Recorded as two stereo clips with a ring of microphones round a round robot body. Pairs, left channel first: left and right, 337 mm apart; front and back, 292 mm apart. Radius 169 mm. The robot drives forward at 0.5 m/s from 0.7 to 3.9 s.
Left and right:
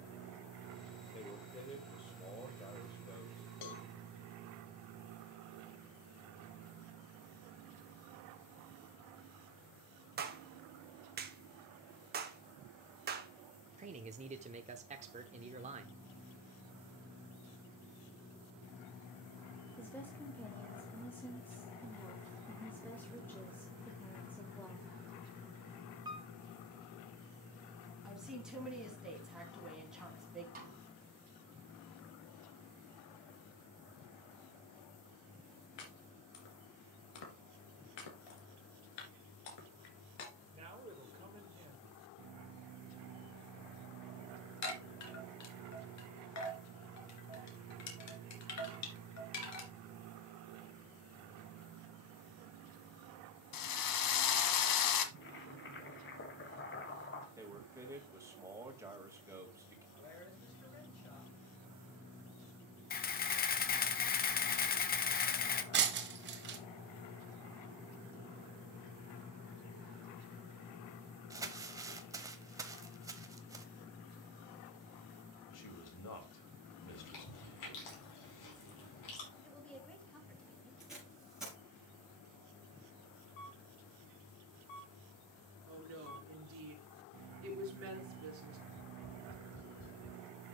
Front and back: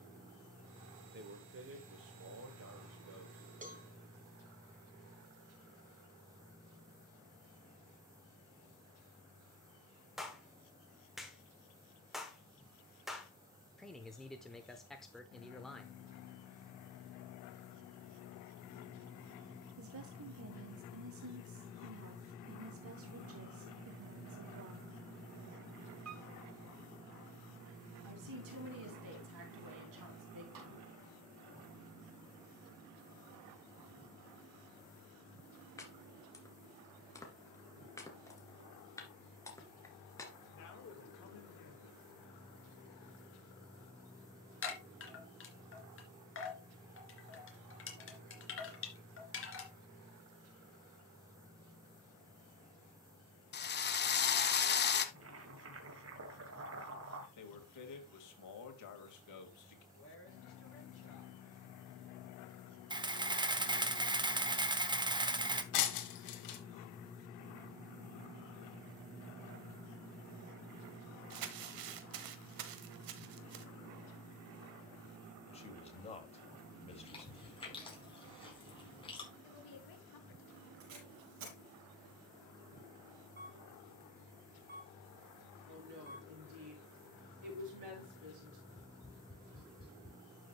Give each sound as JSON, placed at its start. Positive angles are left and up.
{"t": 1.1, "sound": "a man speaking", "azimuth_deg": 150, "distance_m": 1.2}
{"t": 3.6, "sound": "a cowbell", "azimuth_deg": 115, "distance_m": 1.5}
{"t": 10.2, "sound": "a clap", "azimuth_deg": -90, "distance_m": 1.2}
{"t": 13.8, "sound": "a man speaking", "azimuth_deg": -85, "distance_m": 0.8}
{"t": 19.8, "sound": "a woman speaking", "azimuth_deg": 170, "distance_m": 1.0}
{"t": 26.1, "sound": "a piano", "azimuth_deg": -165, "distance_m": 1.3}
{"t": 28.0, "sound": "a woman speaking", "azimuth_deg": 180, "distance_m": 3.5}
{"t": 30.6, "sound": "a snare drum", "azimuth_deg": -155, "distance_m": 4.5}
{"t": 35.8, "sound": "chopping", "azimuth_deg": 80, "distance_m": 2.5}
{"t": 40.5, "sound": "a man speaking", "azimuth_deg": -25, "distance_m": 1.3}
{"t": 44.6, "sound": "a chime", "azimuth_deg": 45, "distance_m": 3.0}
{"t": 53.5, "sound": "a drill", "azimuth_deg": 55, "distance_m": 1.3}
{"t": 55.1, "sound": "boiling", "azimuth_deg": 145, "distance_m": 2.0}
{"t": 57.4, "sound": "a man speaking", "azimuth_deg": -10, "distance_m": 2.5}
{"t": 60.0, "sound": "a man speaking", "azimuth_deg": 40, "distance_m": 6.0}
{"t": 62.9, "sound": "a camera shutter", "azimuth_deg": 120, "distance_m": 0.9}
{"t": 65.7, "sound": "breaking glass", "azimuth_deg": -30, "distance_m": 1.4}
{"t": 71.3, "sound": "crumpling", "azimuth_deg": -170, "distance_m": 1.0}
{"t": 75.5, "sound": "a man speaking", "azimuth_deg": 65, "distance_m": 2.5}
{"t": 76.9, "sound": "chewing", "azimuth_deg": 70, "distance_m": 5.0}
{"t": 79.4, "sound": "a woman speaking", "azimuth_deg": 5, "distance_m": 3.0}
{"t": 80.8, "sound": "tape being pulled", "azimuth_deg": 180, "distance_m": 5.0}
{"t": 83.4, "sound": "a camera shutter", "azimuth_deg": 120, "distance_m": 2.0}
{"t": 85.7, "sound": "a woman speaking", "azimuth_deg": -140, "distance_m": 4.5}
{"t": 88.7, "sound": "tapping", "azimuth_deg": 75, "distance_m": 7.5}